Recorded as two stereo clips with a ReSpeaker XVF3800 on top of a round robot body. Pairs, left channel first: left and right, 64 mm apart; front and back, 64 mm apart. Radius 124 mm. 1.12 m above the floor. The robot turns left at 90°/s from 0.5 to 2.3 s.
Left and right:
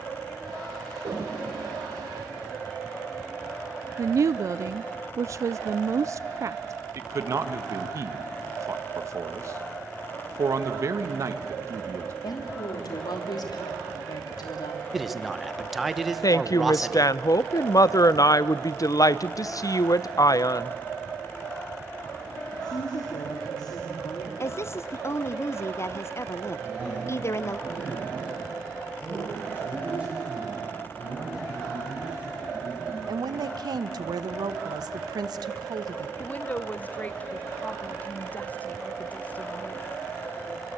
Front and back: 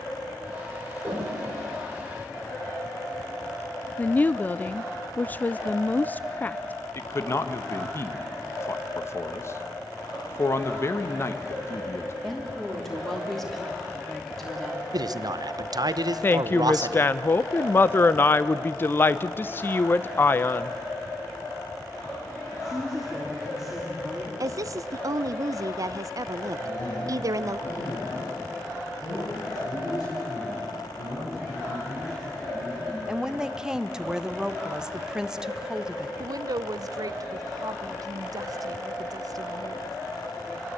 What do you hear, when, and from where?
1.0 s a toilet flushing: 140° right, 4.5 m; by 2.4 s 105° left, 4.5 m
4.0 s a woman speaking: 60° right, 0.5 m
7.0 s a man speaking: 50° right, 1.4 m
12.2 s a woman speaking: 85° left, 3 m
14.9 s a man speaking: 175° right, 1.1 m
16.2 s a woman speaking: 60° left, 0.6 m
22.5 s a woman speaking: 95° left, 3 m
24.4 s a woman speaking: 140° left, 0.5 m
26.6 s a man speaking: 20° right, 9 m
33.1 s a woman speaking: 100° right, 1.0 m
36.2 s a woman speaking: 155° left, 0.7 m